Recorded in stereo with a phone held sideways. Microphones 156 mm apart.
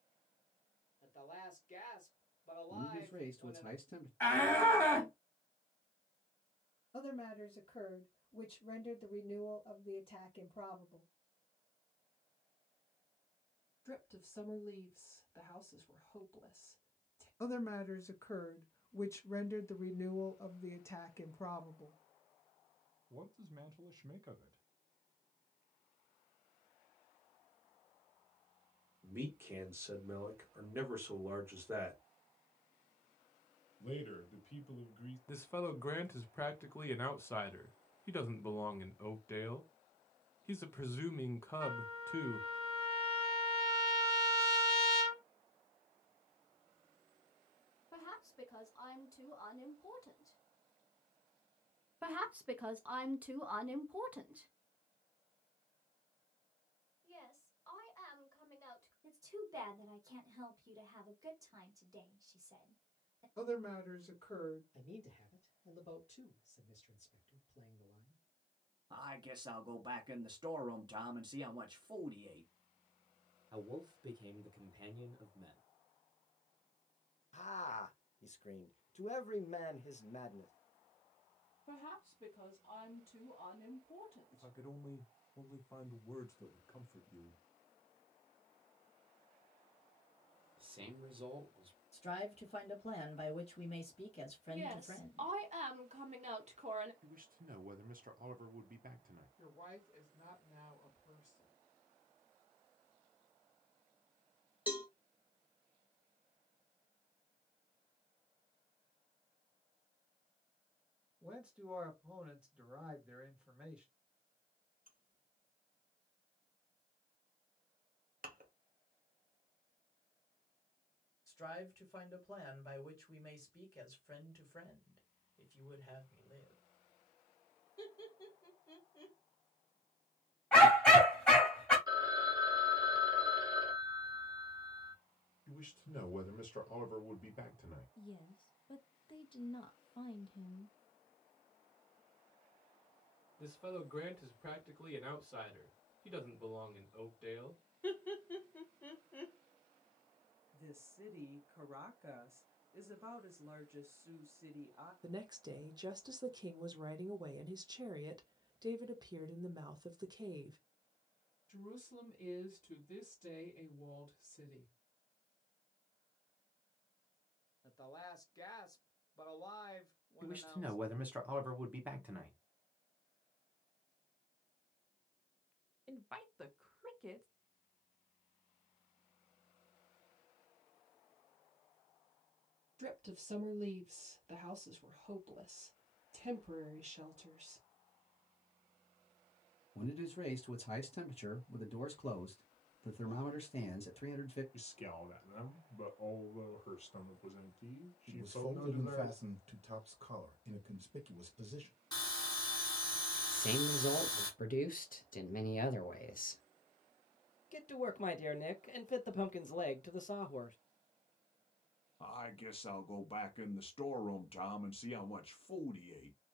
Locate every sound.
1.0 s a woman speaking: 55° left (ahead or behind), 1.3 m
2.7 s a man speaking: 45° left (ahead or behind), 1.0 m
4.2 s a shout: 15° left (ahead or behind), 1.6 m
6.9 s a woman speaking: 40° left (ahead or behind), 1.0 m
13.8 s a woman speaking: 15° left (ahead or behind), 1.7 m
17.4 s a woman speaking: 15° left (ahead or behind), 0.6 m
23.1 s a man speaking: 25° right (ahead or behind), 0.8 m
29.0 s a man speaking: 15° right (ahead or behind), 1.2 m
33.8 s a man speaking: 45° left (ahead or behind), 1.2 m
35.3 s a man speaking: 15° left (ahead or behind), 0.6 m
41.6 s a trumpet: 10° left (ahead or behind), 1.5 m
47.9 s a woman speaking: 25° left (ahead or behind), 1.2 m
52.0 s a woman speaking: 10° right (ahead or behind), 0.7 m
57.0 s a woman speaking: 20° left (ahead or behind), 1.5 m
59.0 s a woman speaking: 20° right (ahead or behind), 1.2 m
63.4 s a woman speaking: 20° left (ahead or behind), 1.4 m
64.7 s a man speaking: 50° left (ahead or behind), 1.6 m
68.9 s a man speaking: 30° right (ahead or behind), 0.9 m
73.5 s a man speaking: 25° right (ahead or behind), 0.7 m
77.3 s a man speaking: 50° left (ahead or behind), 0.5 m
81.7 s a woman speaking: 40° left (ahead or behind), 1.2 m
84.3 s a man speaking: 20° left (ahead or behind), 0.9 m
90.6 s a man speaking: 35° right (ahead or behind), 1.0 m
91.9 s a man speaking: 45° left (ahead or behind), 1.2 m
94.5 s a woman speaking: 45° right (ahead or behind), 0.8 m
97.0 s a man speaking: 65° right (ahead or behind), 0.5 m
99.4 s a woman speaking: 60° left (ahead or behind), 1.6 m
104.7 s a cowbell: 10° right (ahead or behind), 0.7 m
111.2 s a man speaking: 5° right (ahead or behind), 1.1 m
114.9 s dishes clattering: 65° right (ahead or behind), 0.7 m
121.3 s a man speaking: 20° left (ahead or behind), 1.4 m
127.8 s laughter: 25° left (ahead or behind), 1.3 m
130.5 s a dog barking: 10° left (ahead or behind), 1.4 m
131.9 s a phone ringing: 25° right (ahead or behind), 0.8 m
135.5 s a man speaking: 55° left (ahead or behind), 1.3 m
138.0 s a woman speaking: 30° left (ahead or behind), 0.7 m
143.4 s a man speaking: 5° left (ahead or behind), 1.3 m
147.8 s laughter: 15° left (ahead or behind), 0.7 m
150.5 s a woman speaking: 15° right (ahead or behind), 0.9 m
155.0 s a woman speaking: 25° right (ahead or behind), 0.6 m
161.5 s a woman speaking: 55° left (ahead or behind), 1.5 m
167.6 s a woman speaking: 25° left (ahead or behind), 0.8 m
170.2 s a man speaking: 10° right (ahead or behind), 0.8 m
175.9 s a woman speaking: centre (ahead or behind), 0.7 m
182.8 s a woman speaking: 45° right (ahead or behind), 1.2 m
189.8 s a man speaking: 45° left (ahead or behind), 0.9 m
194.5 s a man speaking: 45° left (ahead or behind), 0.9 m
198.1 s a man speaking: 45° right (ahead or behind), 1.0 m
201.9 s a bell: 25° left (ahead or behind), 1.6 m
203.3 s a man speaking: 65° left (ahead or behind), 0.7 m
207.5 s a man speaking: 55° left (ahead or behind), 0.6 m
212.0 s a man speaking: 35° left (ahead or behind), 0.8 m